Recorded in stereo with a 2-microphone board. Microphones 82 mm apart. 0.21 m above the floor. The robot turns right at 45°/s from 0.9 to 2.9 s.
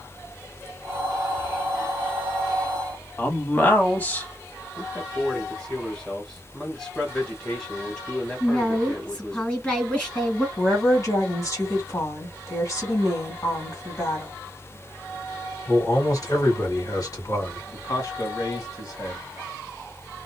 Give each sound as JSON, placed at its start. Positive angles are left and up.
{"t": 3.2, "sound": "a man speaking", "side_deg": 20, "distance_m": 1.1}
{"t": 4.8, "sound": "a man speaking", "side_deg": 10, "distance_m": 1.3}
{"t": 8.4, "sound": "a woman speaking", "side_deg": 20, "distance_m": 2.0}
{"t": 10.6, "sound": "a woman speaking", "side_deg": 40, "distance_m": 2.0}
{"t": 15.7, "sound": "a man speaking", "side_deg": 45, "distance_m": 1.9}
{"t": 17.7, "sound": "a man speaking", "side_deg": 45, "distance_m": 1.9}